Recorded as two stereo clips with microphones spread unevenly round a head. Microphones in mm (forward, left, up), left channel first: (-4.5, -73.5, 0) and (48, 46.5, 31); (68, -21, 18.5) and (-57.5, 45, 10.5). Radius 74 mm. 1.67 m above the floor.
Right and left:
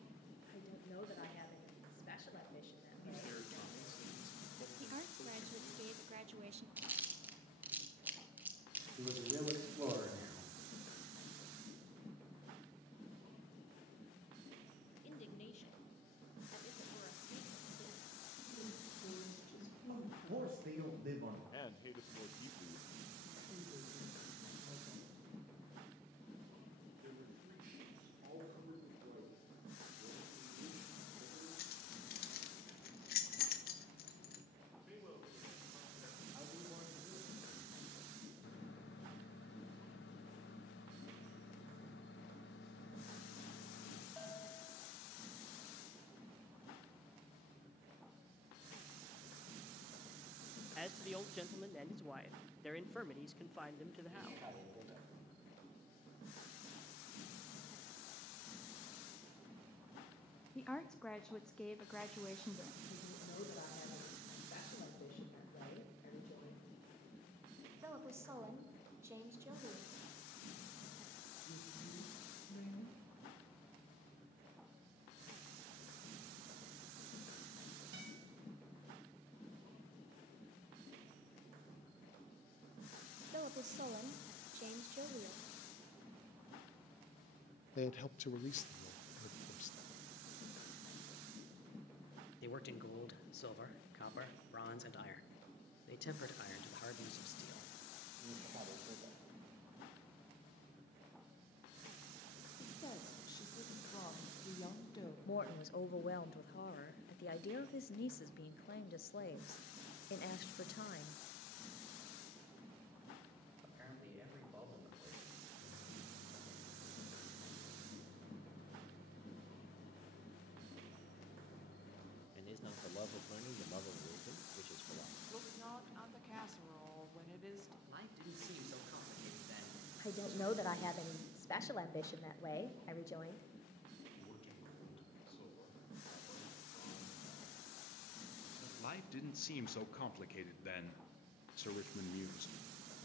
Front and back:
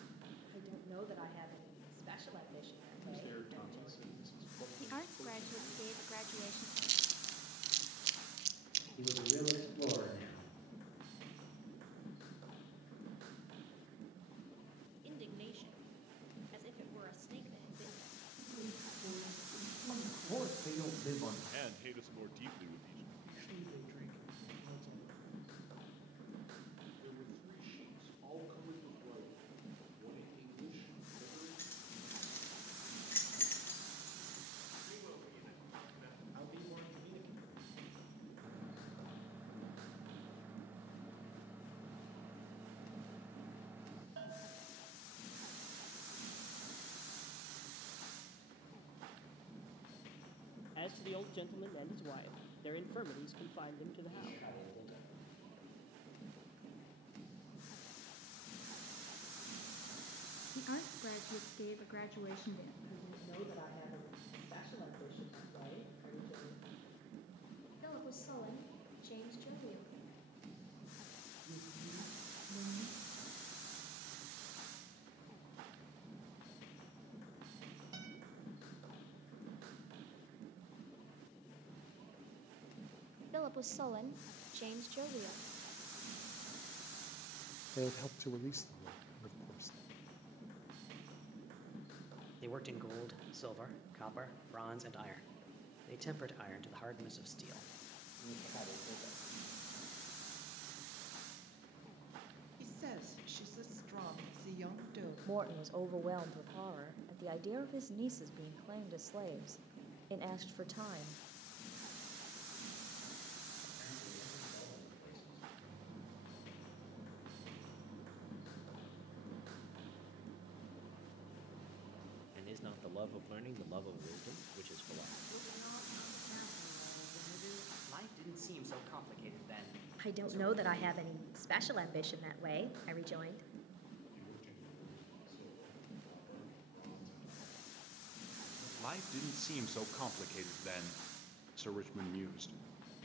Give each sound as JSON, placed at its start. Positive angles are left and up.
{"t": 0.5, "sound": "a woman speaking", "azimuth_deg": -150, "distance_m": 2.5}
{"t": 3.0, "sound": "a man speaking", "azimuth_deg": -90, "distance_m": 2.0}
{"t": 4.8, "sound": "a woman speaking", "azimuth_deg": 50, "distance_m": 0.8}
{"t": 6.8, "sound": "chewing", "azimuth_deg": 145, "distance_m": 1.1}
{"t": 9.0, "sound": "a man speaking", "azimuth_deg": 0, "distance_m": 4.5}
{"t": 14.9, "sound": "a woman speaking", "azimuth_deg": -160, "distance_m": 1.4}
{"t": 18.4, "sound": "a woman speaking", "azimuth_deg": -155, "distance_m": 4.5}
{"t": 19.9, "sound": "a man speaking", "azimuth_deg": 50, "distance_m": 2.0}
{"t": 21.5, "sound": "a man speaking", "azimuth_deg": -175, "distance_m": 0.7}
{"t": 23.2, "sound": "a woman speaking", "azimuth_deg": 130, "distance_m": 2.5}
{"t": 27.0, "sound": "a man speaking", "azimuth_deg": 100, "distance_m": 4.5}
{"t": 31.6, "sound": "keys jangling", "azimuth_deg": -100, "distance_m": 1.6}
{"t": 34.7, "sound": "a man speaking", "azimuth_deg": 155, "distance_m": 7.5}
{"t": 36.3, "sound": "a man speaking", "azimuth_deg": 140, "distance_m": 3.0}
{"t": 38.4, "sound": "a microwave", "azimuth_deg": -130, "distance_m": 0.9}
{"t": 44.2, "sound": "a bell", "azimuth_deg": 155, "distance_m": 5.0}
{"t": 50.8, "sound": "a man speaking", "azimuth_deg": -5, "distance_m": 0.5}
{"t": 54.1, "sound": "a man speaking", "azimuth_deg": -5, "distance_m": 5.0}
{"t": 60.5, "sound": "a woman speaking", "azimuth_deg": -25, "distance_m": 0.8}
{"t": 62.8, "sound": "a woman speaking", "azimuth_deg": -85, "distance_m": 1.9}
{"t": 67.8, "sound": "a woman speaking", "azimuth_deg": -5, "distance_m": 2.5}
{"t": 71.5, "sound": "a woman speaking", "azimuth_deg": -150, "distance_m": 1.9}
{"t": 77.9, "sound": "a guitar", "azimuth_deg": 85, "distance_m": 3.5}
{"t": 83.3, "sound": "a woman speaking", "azimuth_deg": 110, "distance_m": 0.7}
{"t": 87.8, "sound": "a man speaking", "azimuth_deg": -90, "distance_m": 0.6}
{"t": 92.4, "sound": "a man speaking", "azimuth_deg": -115, "distance_m": 1.1}
{"t": 98.2, "sound": "a man speaking", "azimuth_deg": 25, "distance_m": 1.5}
{"t": 102.6, "sound": "a woman speaking", "azimuth_deg": 180, "distance_m": 1.7}
{"t": 105.2, "sound": "a woman speaking", "azimuth_deg": -140, "distance_m": 0.7}
{"t": 113.6, "sound": "a man speaking", "azimuth_deg": -15, "distance_m": 7.5}
{"t": 115.6, "sound": "a microwave", "azimuth_deg": -145, "distance_m": 4.0}
{"t": 122.3, "sound": "a man speaking", "azimuth_deg": -160, "distance_m": 0.9}
{"t": 125.3, "sound": "a woman speaking", "azimuth_deg": -20, "distance_m": 1.7}
{"t": 127.9, "sound": "a man speaking", "azimuth_deg": 80, "distance_m": 2.0}
{"t": 130.0, "sound": "a woman speaking", "azimuth_deg": 170, "distance_m": 0.8}
{"t": 134.1, "sound": "a man speaking", "azimuth_deg": -65, "distance_m": 3.5}
{"t": 138.8, "sound": "a man speaking", "azimuth_deg": -115, "distance_m": 1.0}